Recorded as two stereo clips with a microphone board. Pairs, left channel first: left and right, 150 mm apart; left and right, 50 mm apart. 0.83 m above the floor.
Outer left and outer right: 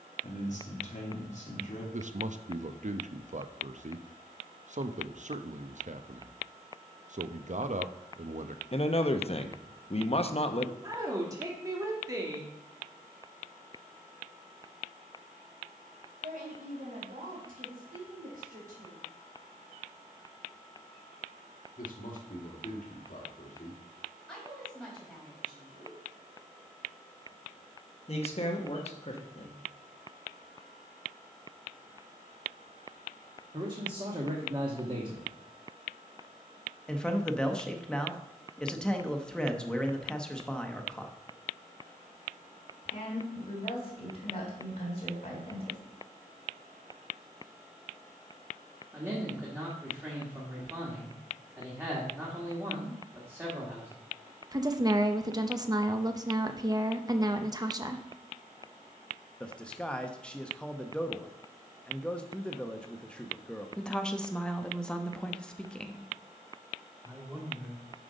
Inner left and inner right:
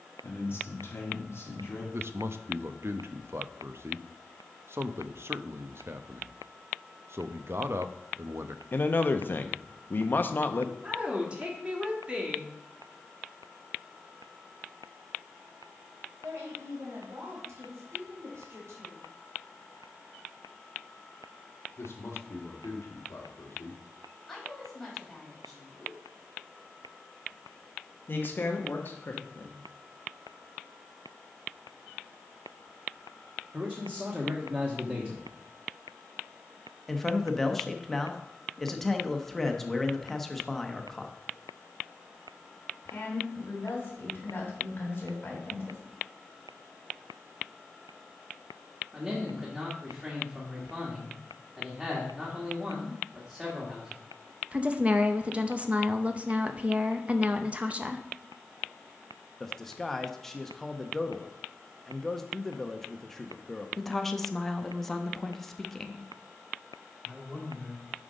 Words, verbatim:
And Saint Jean, Saint Jean. This must be looked into, thought Percy. Something certainly is happening. So he got up and went. And another thing, we must not let... Oh, take me with thee. There ain't even a log to get a steeping mixture to. This must be looked into, thought Percy. I know as much about it as you. The experiment works perfectly. Richmond sought to recognize the basin. In front of the bell-shaped mouth is a tangle of threads wherein the passers-by are caught. And the bell speech without being uncertified dentist. An Indian could not refrain from replying that he had not only one, but several houses. Princess Mary, with a gentle smile, looked now at Pierre and now at Natasha. Thus disguised, she is called the Dodo, and goes through the village with a troop of girls. Natasha smiled and was on the point of speaking. I wonder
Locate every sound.
0.2 s a man speaking: 55° left (ahead or behind), 2.5 m
1.9 s a man speaking: 55° right (ahead or behind), 0.6 m
8.7 s a man speaking: 45° left (ahead or behind), 0.7 m
10.8 s a woman speaking: 25° right (ahead or behind), 1.8 m
16.2 s a woman speaking: 70° right (ahead or behind), 3.5 m
21.8 s a man speaking: 60° left (ahead or behind), 2 m
24.3 s a woman speaking: 5° left (ahead or behind), 4 m
28.1 s a man speaking: 45° left (ahead or behind), 1.3 m
33.5 s a man speaking: 35° right (ahead or behind), 1.2 m
36.9 s a man speaking: 5° left (ahead or behind), 1.0 m
42.9 s a woman speaking: 45° left (ahead or behind), 3.5 m
48.9 s a man speaking: 15° right (ahead or behind), 1.8 m
54.5 s a woman speaking: 25° right (ahead or behind), 0.7 m
59.4 s a man speaking: 5° left (ahead or behind), 0.7 m
63.8 s a woman speaking: 5° left (ahead or behind), 0.8 m
67.0 s a man speaking: 10° right (ahead or behind), 1.8 m